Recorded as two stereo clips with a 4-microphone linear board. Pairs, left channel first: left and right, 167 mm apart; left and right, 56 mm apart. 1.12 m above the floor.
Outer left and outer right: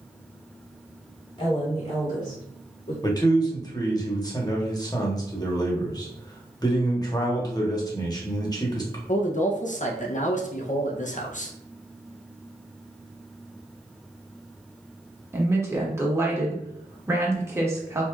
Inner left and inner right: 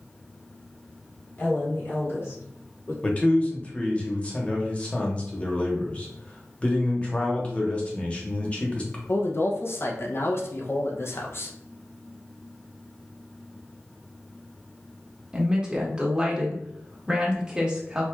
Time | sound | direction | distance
1.4 | a woman speaking | 30° left (ahead or behind) | 1.5 m
3.0 | a man speaking | 25° left (ahead or behind) | 1.0 m
9.1 | a man speaking | 50° left (ahead or behind) | 0.6 m
15.3 | a woman speaking | 15° right (ahead or behind) | 1.1 m